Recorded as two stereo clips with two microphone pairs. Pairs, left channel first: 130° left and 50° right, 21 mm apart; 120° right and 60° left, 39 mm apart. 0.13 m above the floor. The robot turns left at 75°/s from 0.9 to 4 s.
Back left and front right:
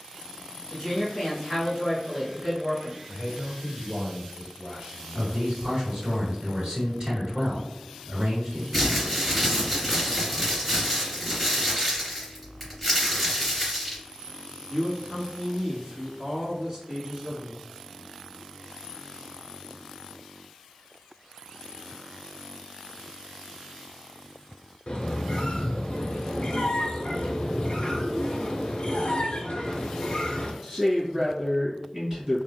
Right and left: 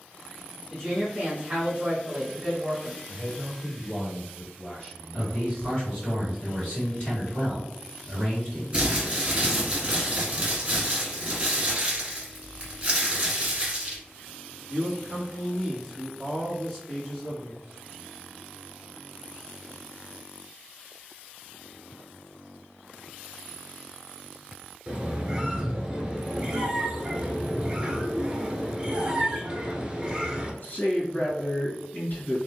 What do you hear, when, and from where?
0.7 s a woman speaking: 135° left, 1.4 m; by 3.0 s 20° right, 1.4 m
3.1 s a man speaking: 5° right, 1.9 m; by 6.1 s 75° right, 1.9 m
5.1 s a man speaking: 55° right, 1.9 m
8.7 s crumpling: 50° left, 1.8 m
14.7 s a man speaking: 40° right, 1.2 m
24.9 s a squeak: 115° left, 0.5 m
30.6 s a man speaking: 100° right, 2.0 m